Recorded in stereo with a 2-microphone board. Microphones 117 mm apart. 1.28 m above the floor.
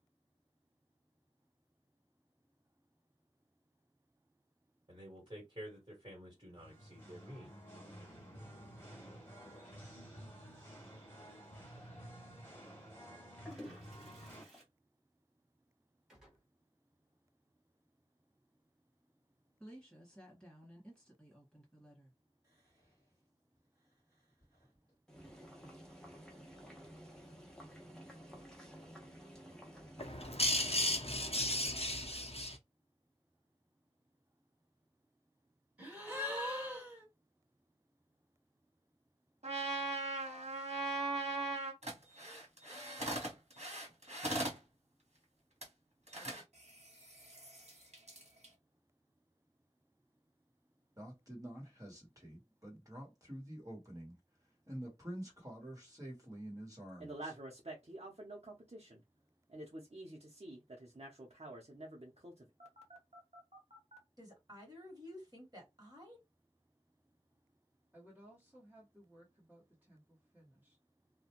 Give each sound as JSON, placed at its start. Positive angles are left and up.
{"t": 4.9, "sound": "a man speaking", "side_deg": -45, "distance_m": 1.4}
{"t": 6.5, "sound": "singing", "side_deg": 20, "distance_m": 1.2}
{"t": 13.4, "sound": "a toilet flushing", "side_deg": 0, "distance_m": 1.4}
{"t": 16.1, "sound": "a gunshot", "side_deg": -5, "distance_m": 1.3}
{"t": 19.6, "sound": "a woman speaking", "side_deg": 5, "distance_m": 1.7}
{"t": 22.4, "sound": "whispering", "side_deg": -30, "distance_m": 1.3}
{"t": 25.1, "sound": "boiling", "side_deg": 5, "distance_m": 0.7}
{"t": 30.0, "sound": "a bird", "side_deg": 60, "distance_m": 0.5}
{"t": 35.8, "sound": "a gasp", "side_deg": -15, "distance_m": 1.6}
{"t": 39.4, "sound": "a trumpet", "side_deg": -70, "distance_m": 1.0}
{"t": 41.8, "sound": "a drill", "side_deg": -65, "distance_m": 1.3}
{"t": 46.5, "sound": "a running tap", "side_deg": -65, "distance_m": 0.9}
{"t": 51.0, "sound": "a man speaking", "side_deg": -30, "distance_m": 1.3}
{"t": 57.0, "sound": "a man speaking", "side_deg": -60, "distance_m": 0.6}
{"t": 62.6, "sound": "a phone buzzing", "side_deg": -65, "distance_m": 0.8}
{"t": 64.2, "sound": "a woman speaking", "side_deg": -35, "distance_m": 1.5}
{"t": 67.9, "sound": "a woman speaking", "side_deg": -15, "distance_m": 1.2}